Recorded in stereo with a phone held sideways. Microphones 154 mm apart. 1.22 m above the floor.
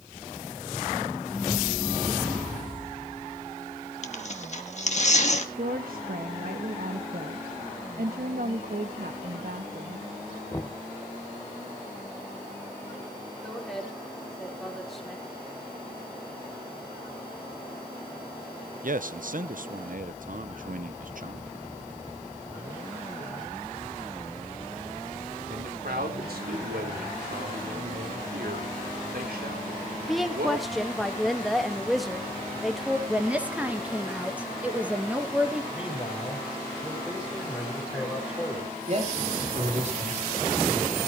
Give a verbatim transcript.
George sprang lightly out of bed and turned on the cold tap in the bathroom. Go ahead, said Father Schmidt. Yes, and send us one ahead of Tom joining his chunk. In the crowd that stood waiting, Tom here, they shouted. Being questioned by Glinda and the wizard, they told when this kind came out, it was a noteworthy. Meanwhile, the police were ready to tell our story. Yes,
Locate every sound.
4.0 s tearing paper: 50° left (ahead or behind), 1.4 m
5.6 s a woman speaking: 70° right (ahead or behind), 1.1 m
10.5 s knocking: 15° left (ahead or behind), 0.7 m
13.4 s a woman speaking: centre (ahead or behind), 4 m
18.8 s a man speaking: 65° right (ahead or behind), 0.7 m
25.5 s a man speaking: 85° right, 3.5 m
30.1 s a woman speaking: centre (ahead or behind), 1.4 m
33.1 s a woman speaking: 10° right (ahead or behind), 1.6 m
35.7 s a man speaking: 10° right (ahead or behind), 5 m
38.9 s a man speaking: 50° right (ahead or behind), 3.5 m